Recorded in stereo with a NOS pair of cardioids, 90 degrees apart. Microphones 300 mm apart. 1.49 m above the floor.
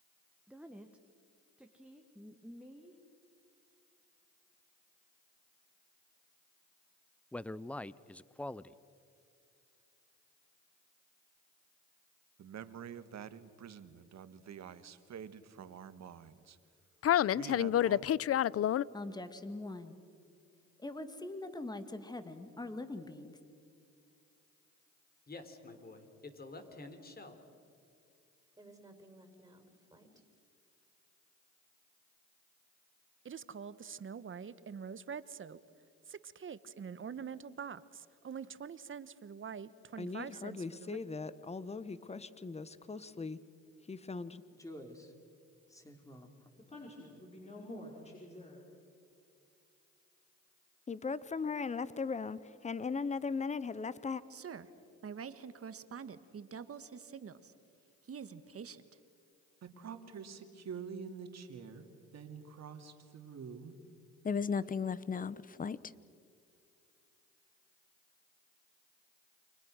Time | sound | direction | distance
0.5 | a woman speaking | 5° right | 1.4 m
7.3 | a man speaking | 5° left | 0.6 m
12.4 | a man speaking | 65° right | 1.5 m
17.0 | a woman speaking | 50° left | 0.6 m
18.9 | a woman speaking | 15° left | 2.5 m
25.3 | a man speaking | 30° left | 4 m
28.6 | a woman speaking | 10° right | 5 m
33.2 | a woman speaking | 45° right | 1.1 m
40.0 | a woman speaking | 20° left | 1.2 m
44.5 | a woman speaking | 10° left | 4 m
46.6 | a woman speaking | 20° left | 5.5 m
50.9 | a woman speaking | 25° left | 0.9 m
54.3 | a woman speaking | 50° right | 1.6 m
59.6 | a woman speaking | 60° right | 3 m
64.2 | a woman speaking | 30° left | 1.0 m